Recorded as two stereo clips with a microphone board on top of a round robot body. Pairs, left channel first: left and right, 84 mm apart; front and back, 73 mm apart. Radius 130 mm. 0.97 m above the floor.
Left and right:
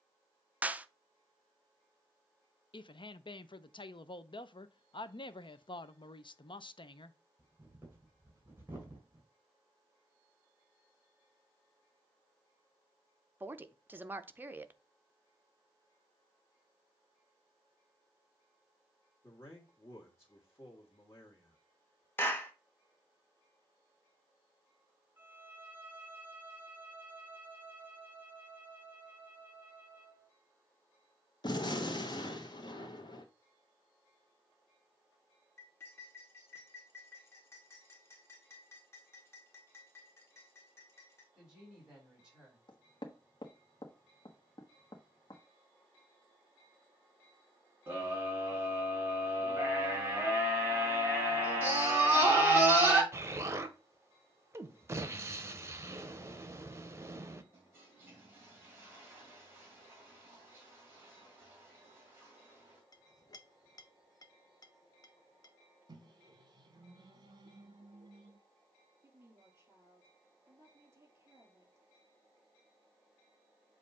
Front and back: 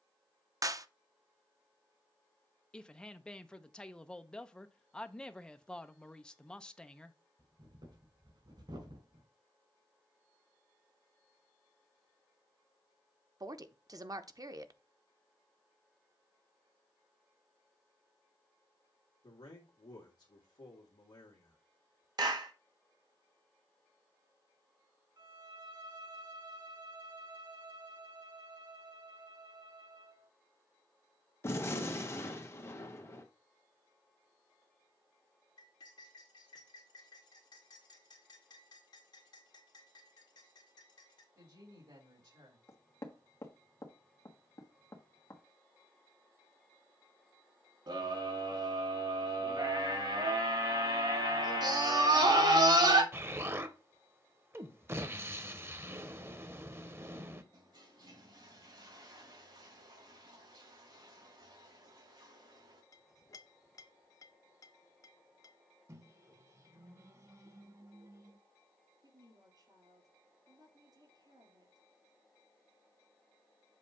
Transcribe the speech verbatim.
If it hadn't been for the tale of Old Duffer, I'd never have thought of Maurice the mustanger. Forty. 'Tis a marked period. The rank woods were full of malaria. The genie then returned. Give me your child, and let me take care of it.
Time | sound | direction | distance
0.6 | a clap | 160° right | 0.6 m
2.7 | a woman speaking | 80° left | 0.7 m
7.4 | breathing | 155° right | 2.5 m
13.4 | a woman speaking | 155° right | 0.8 m
19.2 | a man speaking | 35° left | 1.8 m
22.2 | a clap | 155° left | 1.2 m
25.2 | a violin | 160° right | 1.9 m
31.4 | a gunshot | 55° left | 1.3 m
35.6 | cutlery clinking | 25° left | 1.5 m
41.4 | a woman speaking | 170° right | 3 m
42.7 | knocking | 55° left | 1.4 m
47.9 | a scream | 155° right | 2.5 m
53.1 | an explosion | 135° right | 1.1 m
57.5 | a toilet flushing | 155° right | 2 m
62.9 | a clink | 45° left | 0.7 m
65.9 | a microwave | 130° right | 1.1 m
69.0 | a woman speaking | 155° right | 3 m